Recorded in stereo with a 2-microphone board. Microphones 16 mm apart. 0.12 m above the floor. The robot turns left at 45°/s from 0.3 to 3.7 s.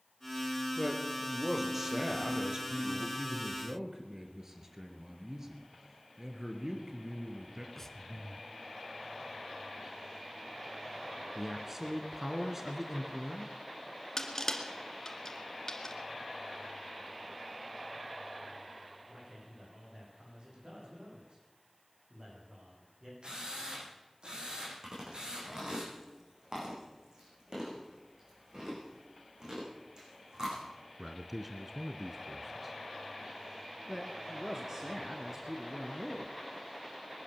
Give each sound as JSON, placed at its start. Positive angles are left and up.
{"t": 0.8, "sound": "a man speaking", "azimuth_deg": 30, "distance_m": 3.5}
{"t": 3.2, "sound": "a man speaking", "side_deg": -45, "distance_m": 2.5}
{"t": 7.8, "sound": "breathing", "side_deg": 20, "distance_m": 1.2}
{"t": 11.3, "sound": "a man speaking", "side_deg": -25, "distance_m": 1.3}
{"t": 14.2, "sound": "crushing", "side_deg": 30, "distance_m": 1.6}
{"t": 19.1, "sound": "a man speaking", "side_deg": -70, "distance_m": 7.0}
{"t": 23.2, "sound": "a drill", "side_deg": -80, "distance_m": 7.5}
{"t": 24.8, "sound": "chewing", "side_deg": -45, "distance_m": 6.5}
{"t": 31.0, "sound": "a man speaking", "side_deg": -10, "distance_m": 1.1}
{"t": 33.9, "sound": "a man speaking", "side_deg": -30, "distance_m": 1.7}